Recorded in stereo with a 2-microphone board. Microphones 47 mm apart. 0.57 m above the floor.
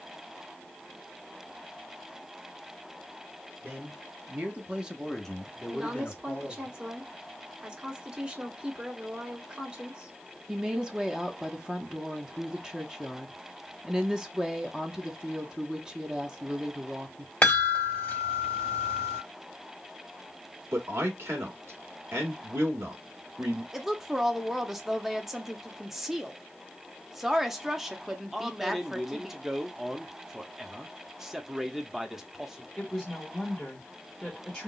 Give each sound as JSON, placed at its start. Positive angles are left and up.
{"t": 3.6, "sound": "a man speaking", "side_deg": -45, "distance_m": 1.2}
{"t": 5.7, "sound": "a woman speaking", "side_deg": -20, "distance_m": 1.6}
{"t": 10.5, "sound": "a woman speaking", "side_deg": -15, "distance_m": 0.6}
{"t": 17.4, "sound": "a chime", "side_deg": 35, "distance_m": 2.0}
{"t": 20.7, "sound": "a man speaking", "side_deg": -60, "distance_m": 1.3}
{"t": 23.7, "sound": "a woman speaking", "side_deg": -5, "distance_m": 0.6}
{"t": 28.3, "sound": "a man speaking", "side_deg": -5, "distance_m": 0.6}
{"t": 32.8, "sound": "a woman speaking", "side_deg": 15, "distance_m": 1.7}